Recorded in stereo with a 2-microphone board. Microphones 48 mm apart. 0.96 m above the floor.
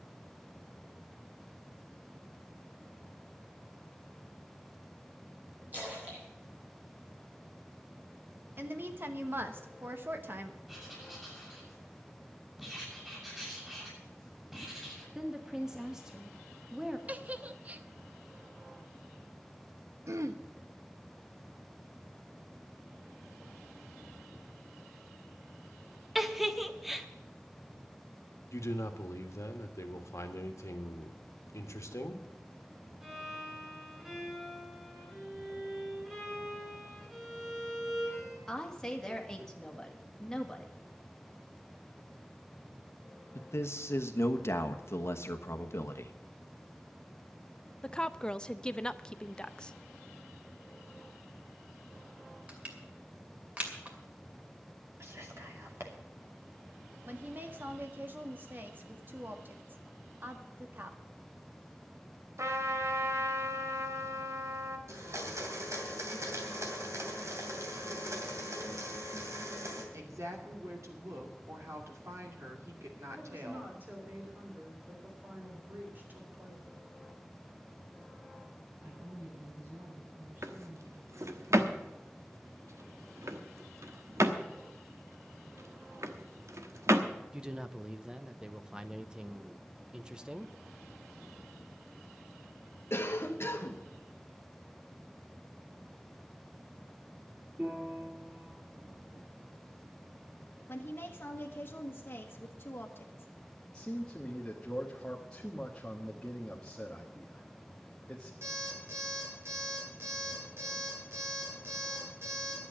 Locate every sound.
5.7 s a splash: 40° right (ahead or behind), 7 m
8.6 s a woman speaking: 50° right (ahead or behind), 1.2 m
10.7 s writing: 10° right (ahead or behind), 6.5 m
15.2 s a woman speaking: 10° right (ahead or behind), 1.1 m
17.1 s a giggle: 30° right (ahead or behind), 0.6 m
20.1 s throat clearing: 80° right, 0.8 m
26.1 s a giggle: 5° right (ahead or behind), 0.9 m
28.5 s a man speaking: 75° left (ahead or behind), 1.4 m
33.0 s a violin: 15° right (ahead or behind), 8 m
38.5 s a woman speaking: 10° left (ahead or behind), 1.8 m
43.4 s a man speaking: 60° left (ahead or behind), 1.1 m
47.8 s a woman speaking: 15° left (ahead or behind), 0.6 m
52.5 s crushing: 30° right (ahead or behind), 2.5 m
55.0 s whispering: 60° right (ahead or behind), 2.5 m
57.1 s a woman speaking: 45° right (ahead or behind), 1.5 m
62.4 s a trumpet: 75° right (ahead or behind), 1.6 m
64.9 s a blender: 75° right (ahead or behind), 2.5 m
69.9 s a woman speaking: 75° right (ahead or behind), 2.5 m
73.1 s a woman speaking: 40° right (ahead or behind), 3.5 m
78.8 s a woman speaking: 55° right (ahead or behind), 7.5 m
80.4 s a drawer: 75° right (ahead or behind), 1.1 m
87.3 s a man speaking: 15° right (ahead or behind), 0.7 m
92.9 s a cough: 55° left (ahead or behind), 1.2 m
97.6 s a piano: 45° right (ahead or behind), 9.5 m
100.7 s a woman speaking: 45° left (ahead or behind), 1.3 m
103.7 s a man speaking: 15° left (ahead or behind), 1.4 m
108.4 s an alarm clock: 60° right (ahead or behind), 6.5 m